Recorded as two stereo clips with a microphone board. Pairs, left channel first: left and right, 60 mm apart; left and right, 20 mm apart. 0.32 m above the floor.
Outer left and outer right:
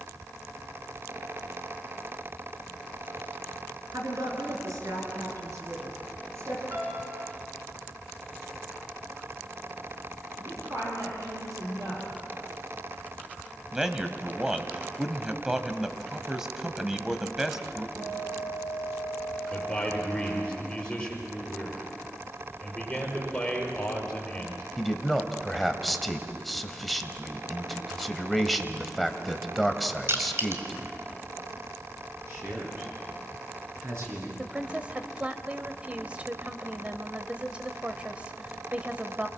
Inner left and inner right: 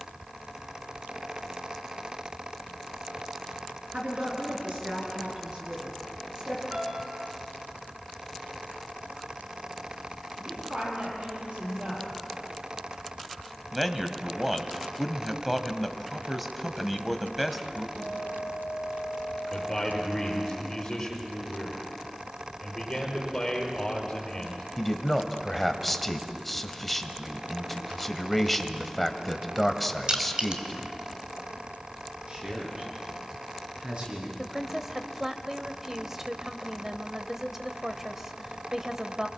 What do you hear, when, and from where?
3.9 s a woman speaking: 75° right (ahead or behind), 4.5 m; by 6.6 s 50° right (ahead or behind), 6 m
6.7 s a piano: 45° right (ahead or behind), 4.5 m
10.4 s a woman speaking: 75° right (ahead or behind), 7 m
13.7 s a man speaking: 10° right (ahead or behind), 1.5 m
18.0 s a guitar: 85° right, 6 m
19.5 s a man speaking: 10° left (ahead or behind), 5.5 m
24.8 s a man speaking: centre (ahead or behind), 1.6 m
30.1 s crushing: 50° right (ahead or behind), 2 m
32.3 s a man speaking: 45° right (ahead or behind), 6 m
34.4 s a woman speaking: 20° right (ahead or behind), 1.0 m